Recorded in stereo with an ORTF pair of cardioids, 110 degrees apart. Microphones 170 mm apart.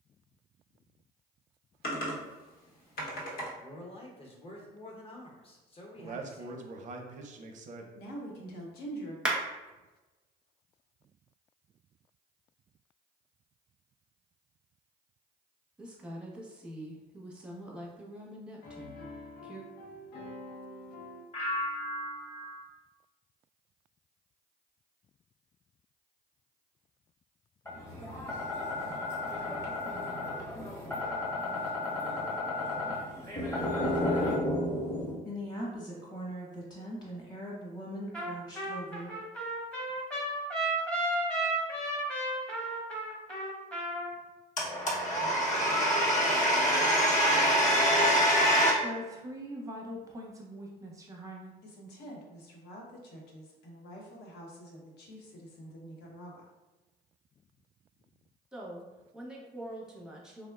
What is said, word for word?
Your life is worth more than ours. So we Last have words were high-pitched and excited. Now we can tell Ginger. This god of the sea, who was somewhat like the Roman Neptune, cared. In the opposite corner of the tent, an Arab woman crouched over. Of weakness, Your Highness. His intent was to rob the churches and rifle the houses of the chief citizens of Nicaragua. So, when they quarrel too much, he'll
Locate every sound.
1.8 s typing on a keyboard: 60° left, 0.9 m
3.6 s a man speaking: 35° left, 0.9 m
6.0 s a man speaking: 45° right, 0.5 m
8.0 s a woman speaking: 65° left, 0.8 m
9.2 s a clap: 5° right, 0.7 m
15.8 s a woman speaking: 5° right, 0.7 m
18.6 s a piano: 65° left, 0.6 m
21.3 s a bell: 35° left, 1.0 m
27.6 s tapping: 20° left, 1.0 m
33.4 s knocking: 15° left, 0.8 m
35.2 s a woman speaking: 25° left, 1.1 m
38.1 s a trumpet: 5° left, 0.8 m
44.6 s a blender: 45° left, 0.8 m
48.8 s a woman speaking: 20° right, 0.6 m
51.6 s a woman speaking: 70° left, 0.8 m
58.5 s a woman speaking: 5° right, 0.7 m